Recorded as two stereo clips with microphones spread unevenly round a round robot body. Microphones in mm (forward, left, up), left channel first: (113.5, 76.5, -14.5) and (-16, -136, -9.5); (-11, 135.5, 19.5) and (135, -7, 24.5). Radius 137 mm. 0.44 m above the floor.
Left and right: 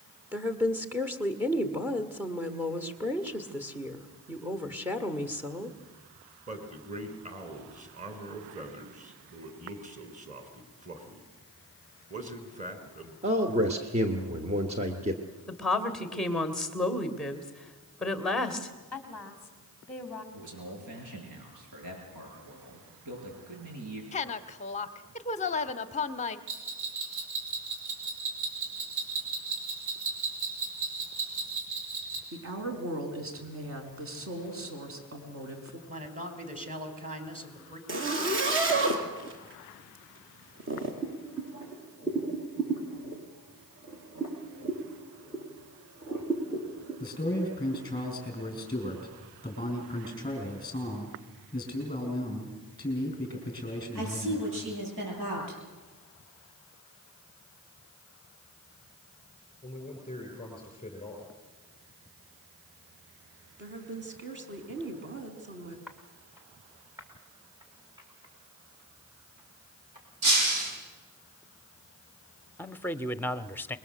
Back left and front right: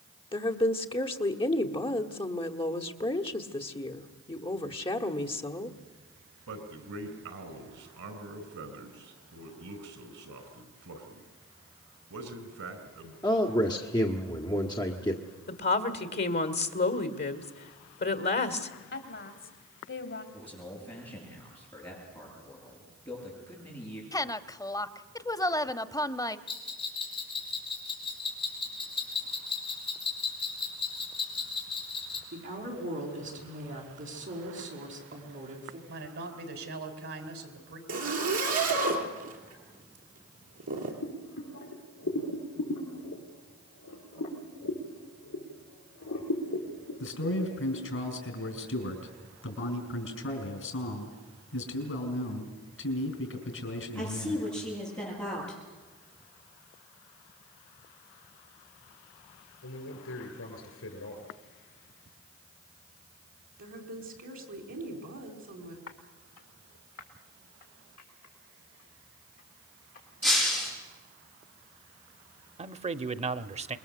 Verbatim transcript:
There have been scarcely any buds on my lowest branches this year. You overshadow me so. Like the great owl's armor of feathers, though it looks so soft and fluffy, was in fact a... I'll risk him when once I get... The poverty came on slowly, Bibbs, but at last... At last, they arrived. It was an old-fashioned house for that part of the world, built a good many years... Ten o'clock. It was eleven upon my... The outer world is to man the sole source of motive. Might it not be the shallow kindness of the freak? The story of Prince Charles Edward Stuart, the Bonnie Prince Charlie of song, is too well known to need recapitulation. I see what she has been about. Only one theory promised to fit it all. There have been scarcely any buds on my... I'm afraid you would not understand.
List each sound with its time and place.
0.3 s a woman speaking: 165° left, 1.4 m
6.5 s a man speaking: 60° right, 4 m
13.2 s a man speaking: 170° right, 1.3 m
15.5 s a woman speaking: 145° left, 1.8 m
18.9 s a woman speaking: 140° left, 3.5 m
20.3 s a man speaking: 150° right, 8 m
24.1 s a woman speaking: 85° left, 1.0 m
26.5 s a bell: 170° right, 5 m
32.3 s a woman speaking: 90° right, 5 m
35.9 s a man speaking: 65° right, 3.5 m
37.9 s a zipper: 80° right, 4 m
41.0 s boiling: 165° left, 5.5 m
47.0 s a man speaking: 135° left, 5 m
54.0 s a woman speaking: 145° right, 10 m
59.6 s a man speaking: 135° left, 6.5 m
63.6 s a woman speaking: 80° right, 4 m
65.9 s footsteps: 150° left, 2.5 m; by 70.1 s 165° left, 6.5 m
70.2 s breaking glass: 140° right, 10 m
72.6 s a man speaking: 15° right, 0.9 m